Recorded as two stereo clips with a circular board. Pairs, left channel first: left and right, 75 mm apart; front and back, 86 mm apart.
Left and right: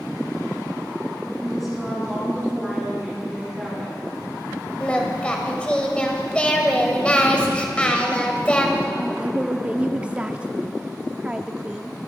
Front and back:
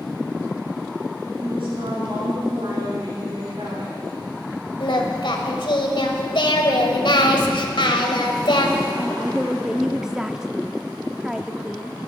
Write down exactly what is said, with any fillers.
Look at the Tino, they're really nice. I love them. Oh, they will get you exactly, cried the Queen.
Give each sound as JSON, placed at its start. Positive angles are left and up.
{"t": 1.4, "sound": "a woman speaking", "azimuth_deg": 180, "distance_m": 7.0}
{"t": 4.8, "sound": "singing", "azimuth_deg": 15, "distance_m": 1.8}
{"t": 9.0, "sound": "a woman speaking", "azimuth_deg": -120, "distance_m": 0.6}